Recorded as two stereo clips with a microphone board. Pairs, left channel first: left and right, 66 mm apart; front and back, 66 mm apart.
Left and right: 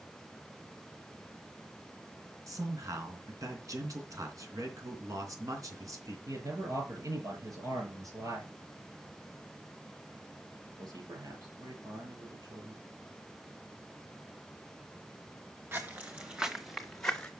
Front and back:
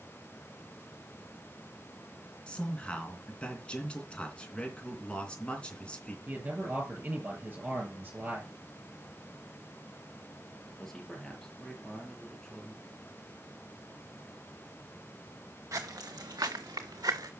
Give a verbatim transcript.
Somehow, with that gentle touch, Redcoat lost much of his feet. He had never offered anybody his arm in his life. Was he perhaps very fond of little children?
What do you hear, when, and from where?
2.5 s a man speaking: 75° right, 3 m
6.3 s a man speaking: 120° right, 6 m
10.8 s a man speaking: 85° right, 4 m
15.7 s footsteps: 145° right, 1.7 m; by 17.3 s 165° left, 2 m